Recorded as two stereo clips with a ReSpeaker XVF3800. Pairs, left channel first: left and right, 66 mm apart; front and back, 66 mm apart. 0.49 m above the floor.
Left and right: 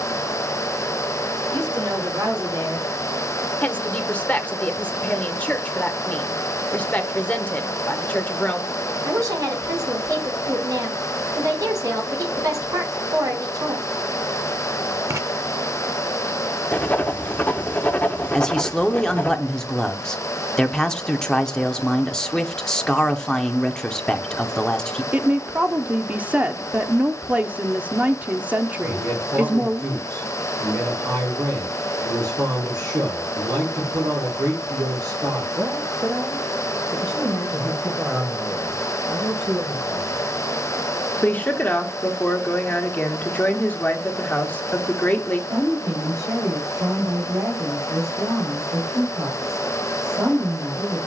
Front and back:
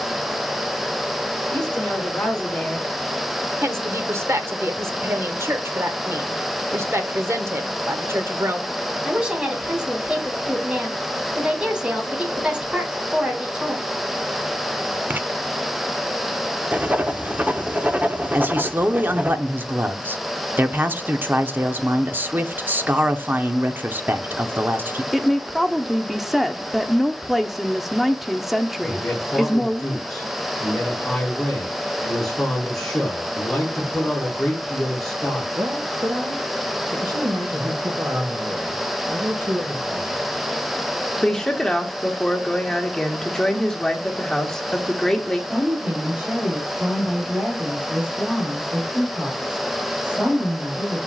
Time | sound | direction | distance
1.5 | a woman speaking | 75° right | 5 m
3.6 | a woman speaking | 150° left | 1.1 m
9.0 | a woman speaking | 105° right | 3.5 m
15.1 | writing | 120° right | 0.6 m
16.7 | writing | 135° left | 0.9 m
18.3 | a man speaking | 160° left | 0.8 m
25.1 | a woman speaking | 100° right | 0.7 m
28.8 | a man speaking | 85° right | 5 m
35.5 | a man speaking | 145° right | 3.5 m
41.2 | a woman speaking | 70° left | 1.3 m
45.5 | a woman speaking | 110° right | 2.5 m